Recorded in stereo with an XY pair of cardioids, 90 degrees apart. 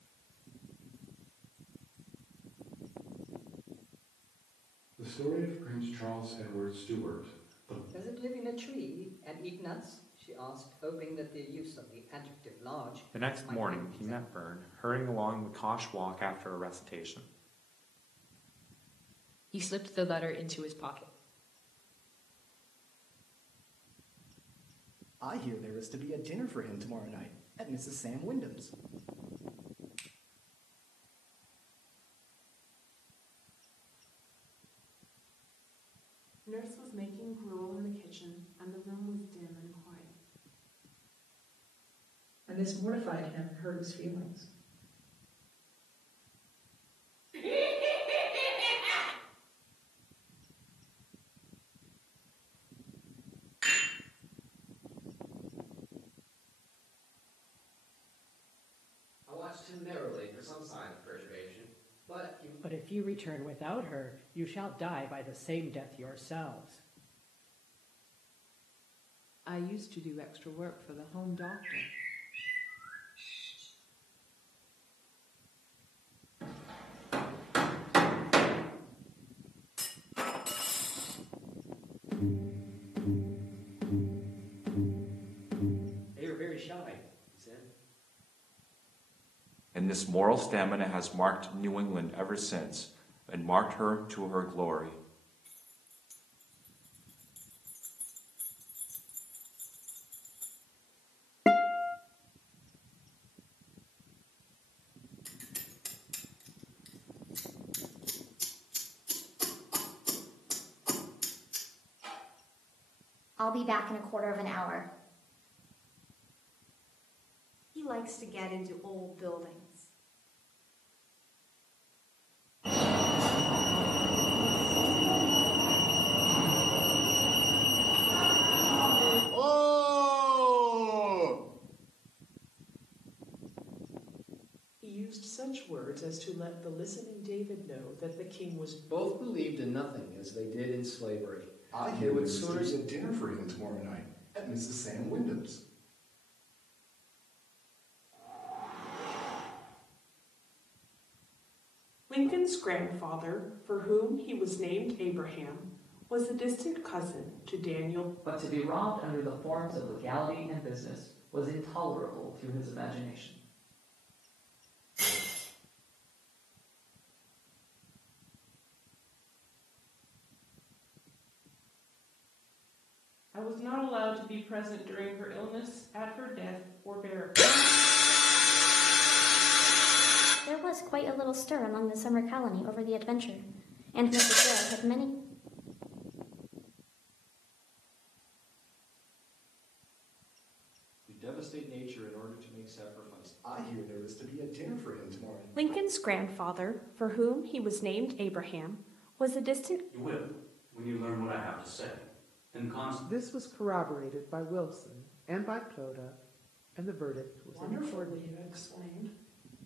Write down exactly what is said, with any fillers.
The story of Prince Charles Edward Stuart. Does it live in a tree and eat nuts? She asked, hoping that the use of the adjective large... The next morning, he met Byrne, hurrying along the Kosh walk after a recitation. He slipped the letter into his pocket. I hear there is to be a dinner for him tomorrow night at Missus Sam Wyndham's. Nurse was making gruel in the kitchen, and the room was dim and quiet. And this mortified him and hurt his feelings. I watched him narrowly for some sign of perturbation, but... You... But if you return without her, you shall die by the same death yourselves. I used to do extra work for the home doctor. They are very shy, he said. And this moral stamina has marked New England ever since, and marked her to her glory. I'll be back in a quarter of an hour. He likes to get into old buildings. Oh! He used such words as to let the listening David know that the king was... Both believed in nothing as they did in slavery. I hear what there's a dinner for him tomorrow night at Missus Sam Wyndham's. Lincoln's grandfather, for whom he was named Abraham, was a distant cousin to Daniel. But to be robbed under the forms of legality and business was intolerable to his imagination. I was not allowed to be present during her illness, at her death, or burial. There was quite a little stir among the summer colony over the adventure, and Missus Ware had many... We devastate nature in order to make sacrifice. I hear there is to be a dinner for him tomorrow. Lincoln's grandfather, for whom he was named Abraham, was a distant... You will, when you learn what I have to say. And const- this was corroborated by Wilson and by Clodagh, and the verdict was... Wonderful, he exclaimed.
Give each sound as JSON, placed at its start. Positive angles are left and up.
{"t": 5.0, "sound": "a man speaking", "azimuth_deg": -65, "distance_m": 3.0}
{"t": 7.9, "sound": "a man speaking", "azimuth_deg": -5, "distance_m": 3.5}
{"t": 13.1, "sound": "a man speaking", "azimuth_deg": -15, "distance_m": 1.2}
{"t": 19.5, "sound": "a woman speaking", "azimuth_deg": 10, "distance_m": 0.9}
{"t": 25.2, "sound": "a man speaking", "azimuth_deg": -50, "distance_m": 1.3}
{"t": 30.0, "sound": "a finger snap", "azimuth_deg": -45, "distance_m": 0.9}
{"t": 36.5, "sound": "a woman speaking", "azimuth_deg": -10, "distance_m": 3.5}
{"t": 42.5, "sound": "a woman speaking", "azimuth_deg": -70, "distance_m": 5.5}
{"t": 47.3, "sound": "laughter", "azimuth_deg": -60, "distance_m": 3.0}
{"t": 53.6, "sound": "a rattle", "azimuth_deg": -45, "distance_m": 4.0}
{"t": 59.3, "sound": "a man speaking", "azimuth_deg": -60, "distance_m": 4.0}
{"t": 62.6, "sound": "a woman speaking", "azimuth_deg": 0, "distance_m": 0.7}
{"t": 69.5, "sound": "a woman speaking", "azimuth_deg": 50, "distance_m": 0.7}
{"t": 71.4, "sound": "a bird", "azimuth_deg": -65, "distance_m": 5.0}
{"t": 76.4, "sound": "hammering", "azimuth_deg": -55, "distance_m": 1.5}
{"t": 79.8, "sound": "a clunk", "azimuth_deg": 25, "distance_m": 1.5}
{"t": 82.1, "sound": "an alarm", "azimuth_deg": 5, "distance_m": 3.0}
{"t": 86.2, "sound": "a man speaking", "azimuth_deg": -25, "distance_m": 2.5}
{"t": 89.8, "sound": "a man speaking", "azimuth_deg": -25, "distance_m": 1.1}
{"t": 95.5, "sound": "keys jangling", "azimuth_deg": 5, "distance_m": 1.5}
{"t": 101.5, "sound": "a guitar", "azimuth_deg": 15, "distance_m": 0.5}
{"t": 105.2, "sound": "scissors", "azimuth_deg": 0, "distance_m": 2.5}
{"t": 112.0, "sound": "tapping", "azimuth_deg": -65, "distance_m": 5.5}
{"t": 113.4, "sound": "a woman speaking", "azimuth_deg": -25, "distance_m": 1.6}
{"t": 117.8, "sound": "a woman speaking", "azimuth_deg": 20, "distance_m": 2.0}
{"t": 122.7, "sound": "a fire alarm", "azimuth_deg": -30, "distance_m": 3.0}
{"t": 129.3, "sound": "a shout", "azimuth_deg": -55, "distance_m": 0.9}
{"t": 134.8, "sound": "a woman speaking", "azimuth_deg": 15, "distance_m": 3.0}
{"t": 138.9, "sound": "a man speaking", "azimuth_deg": 20, "distance_m": 2.5}
{"t": 141.7, "sound": "a man speaking", "azimuth_deg": -55, "distance_m": 5.0}
{"t": 148.1, "sound": "a whoosh", "azimuth_deg": -70, "distance_m": 1.4}
{"t": 152.1, "sound": "a woman speaking", "azimuth_deg": 15, "distance_m": 3.0}
{"t": 158.2, "sound": "a man speaking", "azimuth_deg": -55, "distance_m": 2.0}
{"t": 165.0, "sound": "breaking glass", "azimuth_deg": -60, "distance_m": 4.5}
{"t": 173.3, "sound": "a woman speaking", "azimuth_deg": 15, "distance_m": 2.0}
{"t": 177.3, "sound": "a drill", "azimuth_deg": 55, "distance_m": 0.9}
{"t": 180.5, "sound": "a woman speaking", "azimuth_deg": 65, "distance_m": 0.9}
{"t": 184.1, "sound": "a rattle", "azimuth_deg": -5, "distance_m": 1.7}
{"t": 191.1, "sound": "a man speaking", "azimuth_deg": -20, "distance_m": 4.0}
{"t": 193.4, "sound": "a man speaking", "azimuth_deg": -60, "distance_m": 5.0}
{"t": 195.6, "sound": "a woman speaking", "azimuth_deg": -45, "distance_m": 0.8}
{"t": 199.9, "sound": "a man speaking", "azimuth_deg": -60, "distance_m": 3.5}
{"t": 203.1, "sound": "a woman speaking", "azimuth_deg": -20, "distance_m": 0.7}
{"t": 207.5, "sound": "a woman speaking", "azimuth_deg": -70, "distance_m": 4.5}